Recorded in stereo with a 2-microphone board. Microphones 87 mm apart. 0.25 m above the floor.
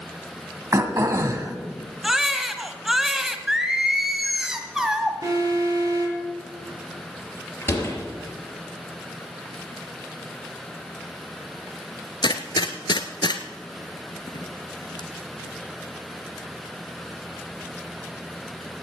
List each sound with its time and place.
0.7 s throat clearing: 40° right (ahead or behind), 1.3 m
2.0 s a baby crying: 5° right (ahead or behind), 0.8 m
3.5 s singing: 5° right (ahead or behind), 1.0 m
5.2 s an alarm: 45° right (ahead or behind), 3.5 m
7.6 s a door slam: 30° left (ahead or behind), 3.5 m
12.2 s a gunshot: 65° left (ahead or behind), 0.9 m